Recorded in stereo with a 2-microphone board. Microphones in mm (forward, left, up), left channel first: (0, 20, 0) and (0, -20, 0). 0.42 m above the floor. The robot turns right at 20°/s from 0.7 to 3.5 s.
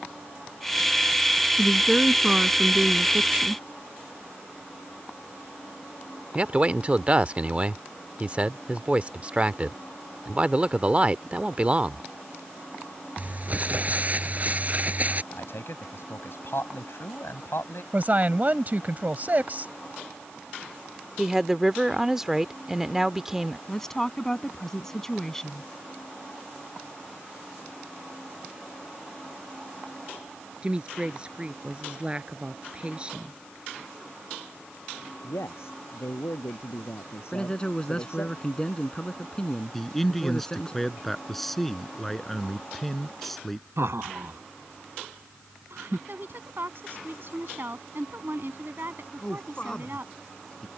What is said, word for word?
It is very far from being a fiction. We have to wait until dusk, anyway, he said, his voice abstracted. And by the look of the light, that won't be long. I take it that this book is partly true and partly... Procyon one to Control six. He had the river on his right, and it now became... Let's talk about the present situation. Jimmy's greatest grief was his lack of occupation. Yes, they were good to do that. Benedetto was thus forever condemned in public opinion. The Indians the declared that the sea lay only ten sleep. So he took a box of sweets from the shelf and put one into the rabbit before oh, he sewed it up. He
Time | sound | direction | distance
1.6 | a woman speaking | 175° right | ?
6.3 | a man speaking | 30° right (ahead or behind) | ?
13.2 | crumpling | 35° right (ahead or behind) | ?
15.3 | a man speaking | 65° left (ahead or behind) | ?
17.9 | a woman speaking | 40° right (ahead or behind) | ?
21.2 | a woman speaking | 10° right (ahead or behind) | ?
23.7 | a woman speaking | 10° left (ahead or behind) | ?
30.6 | a woman speaking | 25° right (ahead or behind) | ?
35.2 | a man speaking | 75° left (ahead or behind) | ?
37.3 | a man speaking | 15° left (ahead or behind) | ?
39.7 | a man speaking | 5° left (ahead or behind) | ?
43.8 | laughter | 75° right (ahead or behind) | ?
46.1 | a woman speaking | 55° right (ahead or behind) | ?
49.2 | a man speaking | 15° left (ahead or behind) | ?